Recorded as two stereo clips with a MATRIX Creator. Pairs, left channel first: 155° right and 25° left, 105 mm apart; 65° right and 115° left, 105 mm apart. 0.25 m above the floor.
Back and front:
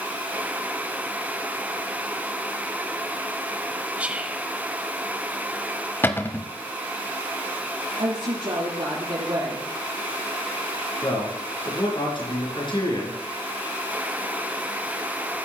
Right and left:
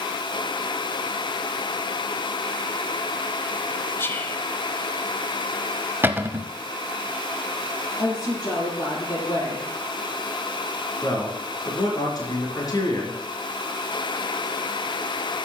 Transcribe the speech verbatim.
How does your jolly God get away? Well, but what ought to be the criterion?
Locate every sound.
4.0 s whispering: 35° right, 1.1 m
6.0 s a cupboard door: 160° left, 0.8 m
8.0 s a woman speaking: 20° right, 6 m
11.0 s a man speaking: 120° right, 3.5 m